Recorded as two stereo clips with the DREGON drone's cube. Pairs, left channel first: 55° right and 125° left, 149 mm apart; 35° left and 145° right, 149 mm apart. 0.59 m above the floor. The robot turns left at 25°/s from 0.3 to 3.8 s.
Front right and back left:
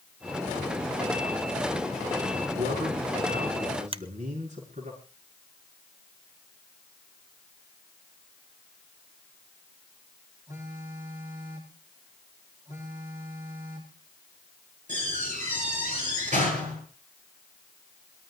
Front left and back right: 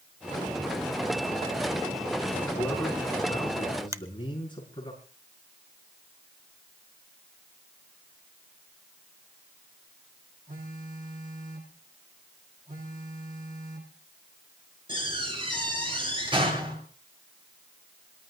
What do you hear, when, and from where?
2.5 s a man speaking: 120° left, 7 m; by 4.9 s 90° left, 7 m
3.9 s a finger snap: 155° left, 0.7 m
10.5 s a phone buzzing: 165° right, 9.5 m
14.9 s a door slam: 160° left, 8 m